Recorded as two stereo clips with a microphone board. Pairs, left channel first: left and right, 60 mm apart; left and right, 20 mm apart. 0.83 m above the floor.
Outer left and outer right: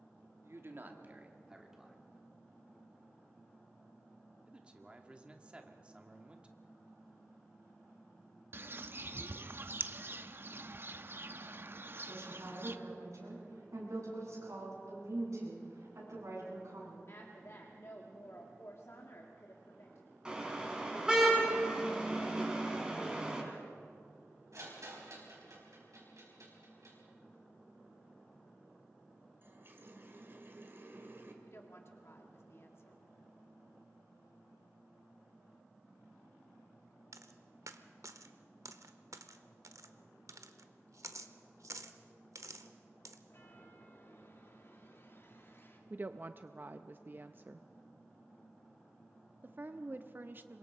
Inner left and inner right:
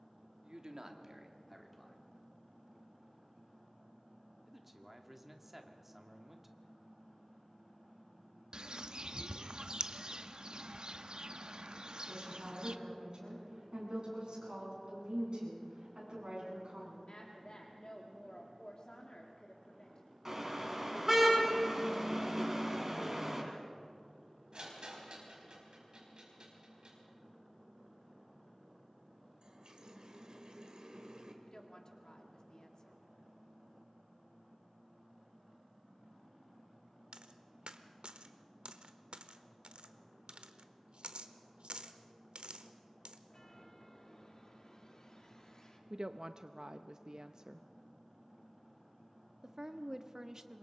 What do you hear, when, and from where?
0.4 s a man speaking: 55° right (ahead or behind), 2 m; by 2.1 s centre (ahead or behind), 3 m
4.5 s a man speaking: 20° right (ahead or behind), 1.8 m
8.5 s a bird: 45° right (ahead or behind), 0.7 m
12.0 s a woman speaking: 70° right (ahead or behind), 9.5 m
17.1 s a woman speaking: 55° left (ahead or behind), 1.8 m
20.2 s a car horn: 15° right (ahead or behind), 4 m
24.5 s a rattle: 65° right (ahead or behind), 5 m
29.4 s a running tap: 45° right (ahead or behind), 2 m
31.4 s a woman speaking: 50° left (ahead or behind), 2.5 m
37.1 s a dropped coin: 75° right (ahead or behind), 1.0 m
43.3 s a chime: 45° left (ahead or behind), 2 m
45.9 s a woman speaking: 40° right (ahead or behind), 0.5 m
49.4 s a woman speaking: 40° right (ahead or behind), 1.1 m